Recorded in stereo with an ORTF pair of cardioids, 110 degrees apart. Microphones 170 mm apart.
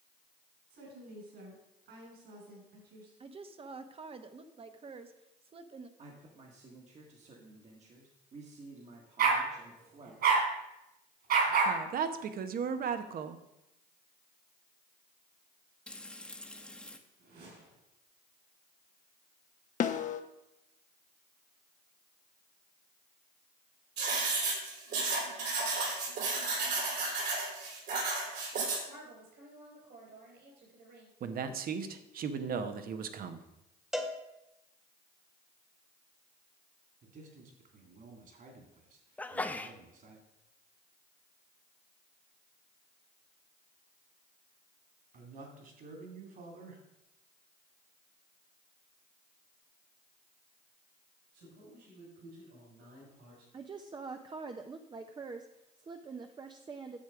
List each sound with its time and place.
0.7 s a woman speaking: 65° right, 5.5 m
3.2 s a woman speaking: 30° right, 1.1 m
6.0 s a man speaking: 40° right, 1.7 m
9.2 s a dog barking: 65° right, 4.5 m
11.7 s a woman speaking: 55° right, 1.0 m
15.9 s frying: 5° left, 1.2 m
17.2 s a whoosh: 65° right, 5.5 m
19.8 s a snare drum: 45° left, 0.9 m
24.0 s writing: 70° right, 4 m
28.9 s a woman speaking: 65° right, 5.5 m
31.2 s a man speaking: 55° right, 1.1 m
33.9 s a cowbell: 5° right, 1.5 m
37.0 s a man speaking: 50° right, 3 m
39.2 s a sneeze: 10° left, 1.0 m
45.1 s a man speaking: 55° right, 3 m
51.3 s a man speaking: 70° right, 5.5 m
53.5 s a woman speaking: 25° right, 0.7 m